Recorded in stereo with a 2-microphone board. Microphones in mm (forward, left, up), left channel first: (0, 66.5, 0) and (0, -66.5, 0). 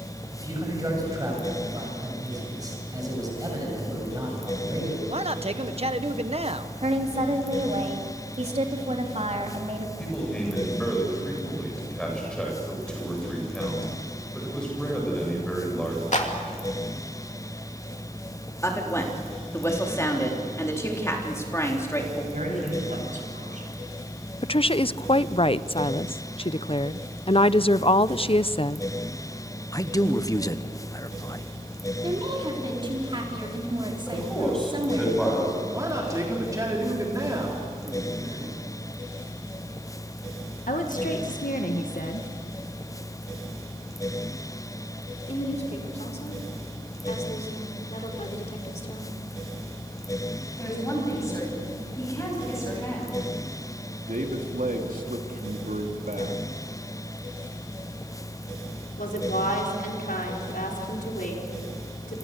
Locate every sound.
0.3 s a man speaking: 25° right (ahead or behind), 7.5 m
5.1 s a man speaking: 45° right (ahead or behind), 1.2 m
6.8 s a woman speaking: 50° right (ahead or behind), 3 m
10.0 s a man speaking: 5° left (ahead or behind), 9 m
16.1 s a clap: 60° left (ahead or behind), 2.5 m
18.6 s a woman speaking: 20° left (ahead or behind), 3.5 m
22.3 s a man speaking: 65° right (ahead or behind), 9.5 m
24.4 s a woman speaking: 40° left (ahead or behind), 0.6 m
29.7 s a man speaking: 25° left (ahead or behind), 1.1 m
32.0 s a woman speaking: 35° right (ahead or behind), 4.5 m
34.1 s a man speaking: 5° left (ahead or behind), 10 m
35.7 s a man speaking: 25° right (ahead or behind), 4 m
40.7 s a woman speaking: 75° left (ahead or behind), 1.8 m
45.3 s a woman speaking: 55° left (ahead or behind), 4.5 m
50.6 s a woman speaking: 25° left (ahead or behind), 10 m
54.1 s a man speaking: 75° right (ahead or behind), 3 m
59.0 s a woman speaking: 80° left, 5 m